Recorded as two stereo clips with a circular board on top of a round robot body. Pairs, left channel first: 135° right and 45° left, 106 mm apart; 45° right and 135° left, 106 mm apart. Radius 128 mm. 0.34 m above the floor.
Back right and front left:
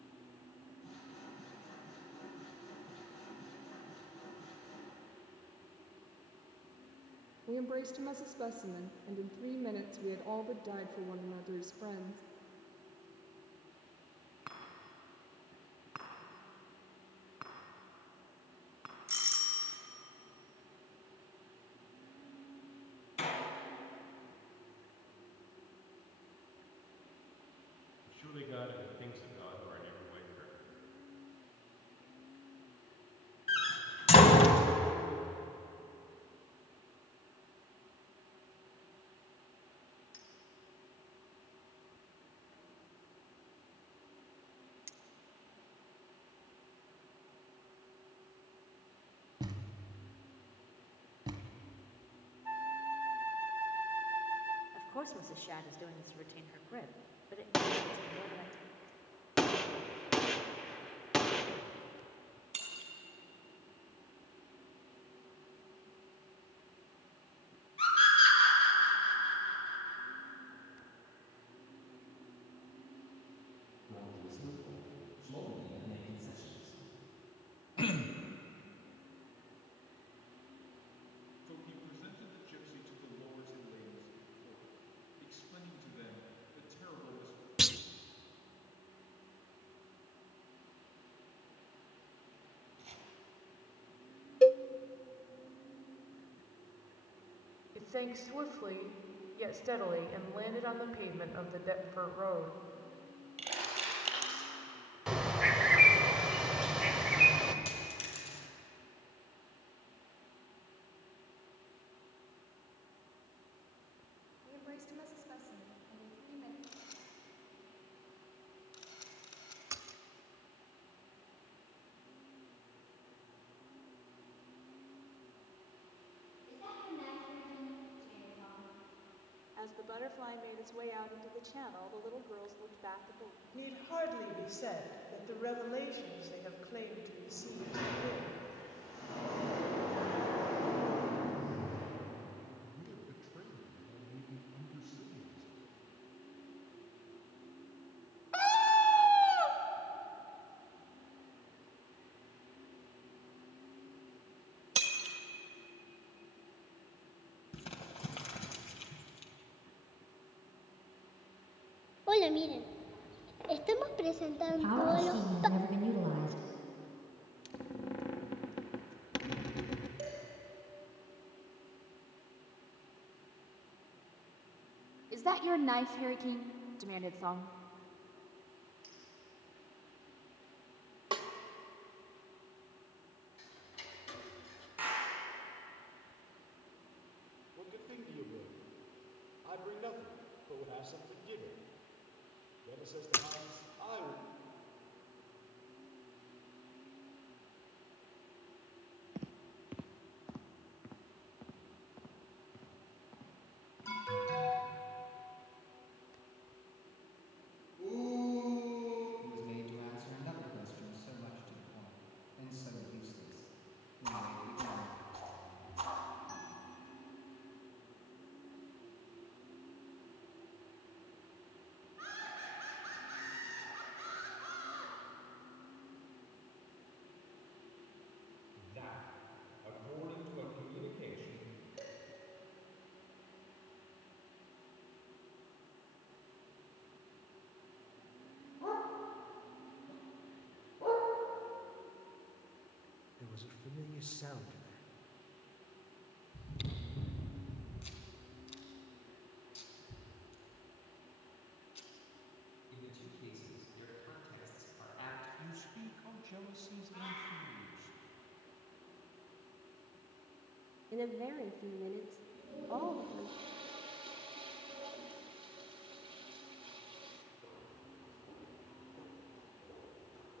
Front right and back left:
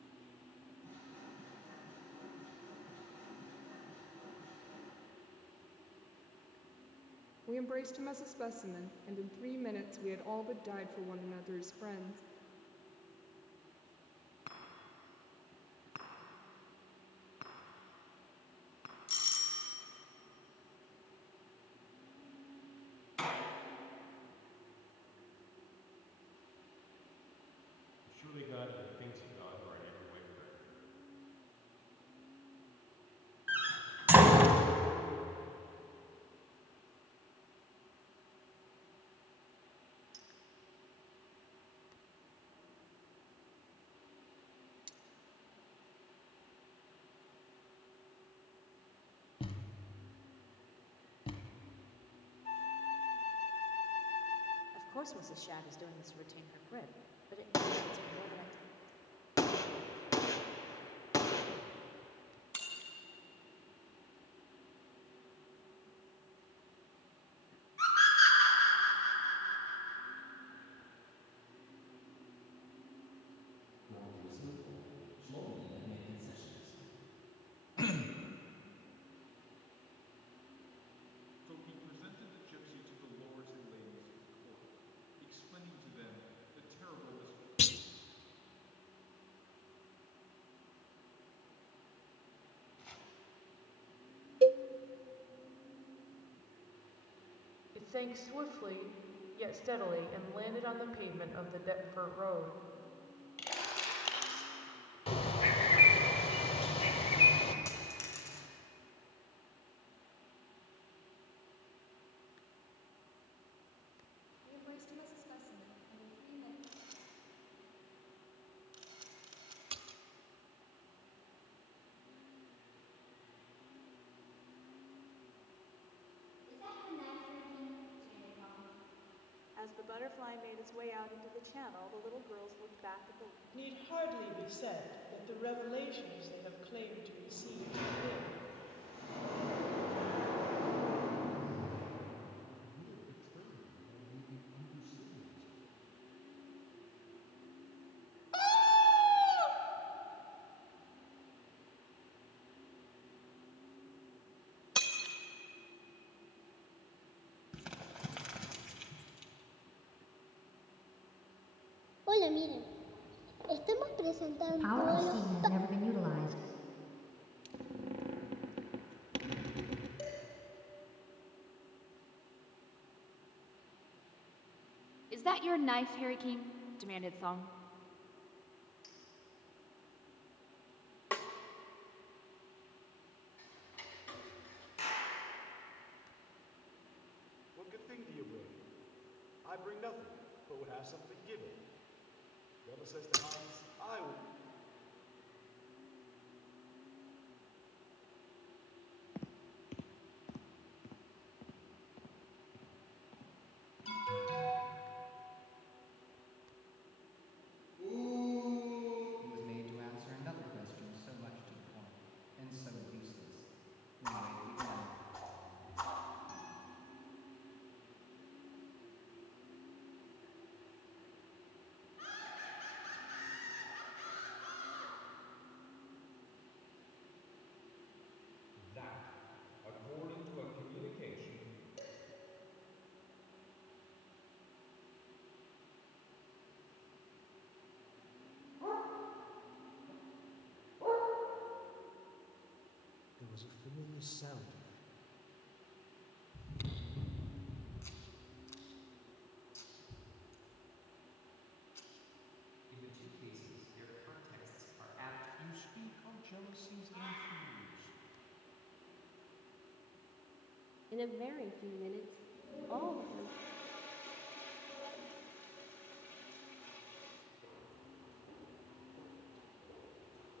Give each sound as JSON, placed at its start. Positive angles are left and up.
{"t": 0.8, "sound": "sawing", "azimuth_deg": -120, "distance_m": 7.5}
{"t": 7.5, "sound": "a woman speaking", "azimuth_deg": 55, "distance_m": 1.1}
{"t": 14.5, "sound": "a chime", "azimuth_deg": -40, "distance_m": 4.5}
{"t": 19.1, "sound": "a doorbell", "azimuth_deg": -20, "distance_m": 3.0}
{"t": 23.2, "sound": "a gunshot", "azimuth_deg": -130, "distance_m": 3.0}
{"t": 28.1, "sound": "a man speaking", "azimuth_deg": -105, "distance_m": 5.0}
{"t": 33.5, "sound": "a door slam", "azimuth_deg": -155, "distance_m": 1.9}
{"t": 40.1, "sound": "a clink", "azimuth_deg": -170, "distance_m": 3.0}
{"t": 44.9, "sound": "cutlery clinking", "azimuth_deg": 105, "distance_m": 0.9}
{"t": 49.4, "sound": "a thud", "azimuth_deg": -10, "distance_m": 1.5}
{"t": 52.5, "sound": "a flute", "azimuth_deg": -25, "distance_m": 1.4}
{"t": 54.7, "sound": "a woman speaking", "azimuth_deg": -75, "distance_m": 1.6}
{"t": 57.5, "sound": "a gunshot", "azimuth_deg": -55, "distance_m": 1.7}
{"t": 62.5, "sound": "breaking glass", "azimuth_deg": 25, "distance_m": 4.5}
{"t": 67.8, "sound": "a scream", "azimuth_deg": -105, "distance_m": 7.0}
{"t": 73.9, "sound": "a man speaking", "azimuth_deg": -70, "distance_m": 8.5}
{"t": 77.8, "sound": "throat clearing", "azimuth_deg": -95, "distance_m": 1.4}
{"t": 81.5, "sound": "a man speaking", "azimuth_deg": -150, "distance_m": 5.0}
{"t": 87.6, "sound": "a clunk", "azimuth_deg": -40, "distance_m": 0.5}
{"t": 92.8, "sound": "chopping", "azimuth_deg": 30, "distance_m": 3.0}
{"t": 94.4, "sound": "a cowbell", "azimuth_deg": 145, "distance_m": 0.5}
{"t": 97.8, "sound": "a woman speaking", "azimuth_deg": 90, "distance_m": 1.7}
{"t": 103.4, "sound": "crushing", "azimuth_deg": 20, "distance_m": 5.5}
{"t": 105.1, "sound": "a bird", "azimuth_deg": -40, "distance_m": 1.7}
{"t": 107.7, "sound": "a dropped coin", "azimuth_deg": -110, "distance_m": 2.5}
{"t": 114.5, "sound": "a woman speaking", "azimuth_deg": -15, "distance_m": 3.5}
{"t": 116.6, "sound": "a camera shutter", "azimuth_deg": -175, "distance_m": 4.0}
{"t": 119.7, "sound": "a splash", "azimuth_deg": 105, "distance_m": 1.0}
{"t": 126.5, "sound": "a woman speaking", "azimuth_deg": -120, "distance_m": 8.5}
{"t": 129.6, "sound": "a woman speaking", "azimuth_deg": 80, "distance_m": 1.5}
{"t": 133.4, "sound": "a woman speaking", "azimuth_deg": -75, "distance_m": 3.0}
{"t": 137.3, "sound": "a sliding door", "azimuth_deg": -80, "distance_m": 8.0}
{"t": 142.6, "sound": "a man speaking", "azimuth_deg": -45, "distance_m": 2.5}
{"t": 148.3, "sound": "a scream", "azimuth_deg": -65, "distance_m": 2.0}
{"t": 154.8, "sound": "breaking glass", "azimuth_deg": 40, "distance_m": 1.2}
{"t": 157.5, "sound": "crumpling", "azimuth_deg": -145, "distance_m": 2.5}
{"t": 162.1, "sound": "a child speaking", "azimuth_deg": 125, "distance_m": 0.9}
{"t": 164.5, "sound": "a woman speaking", "azimuth_deg": 50, "distance_m": 2.5}
{"t": 167.4, "sound": "a squeak", "azimuth_deg": 180, "distance_m": 1.5}
{"t": 170.0, "sound": "dishes clattering", "azimuth_deg": 0, "distance_m": 9.0}
{"t": 175.1, "sound": "a woman speaking", "azimuth_deg": 30, "distance_m": 1.0}
{"t": 178.8, "sound": "a clink", "azimuth_deg": 10, "distance_m": 7.0}
{"t": 181.1, "sound": "a snare drum", "azimuth_deg": 25, "distance_m": 2.0}
{"t": 183.4, "sound": "ticking", "azimuth_deg": -120, "distance_m": 3.5}
{"t": 184.8, "sound": "a clap", "azimuth_deg": -30, "distance_m": 4.5}
{"t": 187.6, "sound": "a man speaking", "azimuth_deg": 35, "distance_m": 2.0}
{"t": 193.1, "sound": "a splash", "azimuth_deg": 170, "distance_m": 0.9}
{"t": 199.2, "sound": "footsteps", "azimuth_deg": 35, "distance_m": 0.6}
{"t": 203.8, "sound": "an alarm", "azimuth_deg": -70, "distance_m": 7.0}
{"t": 207.8, "sound": "a shout", "azimuth_deg": -80, "distance_m": 8.5}
{"t": 209.2, "sound": "a man speaking", "azimuth_deg": -145, "distance_m": 3.0}
{"t": 214.1, "sound": "a whoosh", "azimuth_deg": 20, "distance_m": 3.5}
{"t": 216.3, "sound": "a guitar", "azimuth_deg": -85, "distance_m": 8.5}
{"t": 222.0, "sound": "laughter", "azimuth_deg": -20, "distance_m": 7.0}
{"t": 228.6, "sound": "a man speaking", "azimuth_deg": 10, "distance_m": 8.0}
{"t": 231.8, "sound": "dishes clattering", "azimuth_deg": -50, "distance_m": 8.5}
{"t": 238.6, "sound": "a dog barking", "azimuth_deg": -120, "distance_m": 5.0}
{"t": 243.2, "sound": "a man speaking", "azimuth_deg": -60, "distance_m": 1.9}
{"t": 246.3, "sound": "chewing", "azimuth_deg": -110, "distance_m": 3.0}
{"t": 252.7, "sound": "a man speaking", "azimuth_deg": -160, "distance_m": 4.5}
{"t": 255.4, "sound": "a man speaking", "azimuth_deg": -10, "distance_m": 3.5}
{"t": 256.9, "sound": "a cat meowing", "azimuth_deg": -120, "distance_m": 6.0}
{"t": 260.9, "sound": "a woman speaking", "azimuth_deg": 75, "distance_m": 1.3}
{"t": 262.3, "sound": "a toilet flushing", "azimuth_deg": 25, "distance_m": 2.0}
{"t": 267.4, "sound": "breathing", "azimuth_deg": -65, "distance_m": 7.5}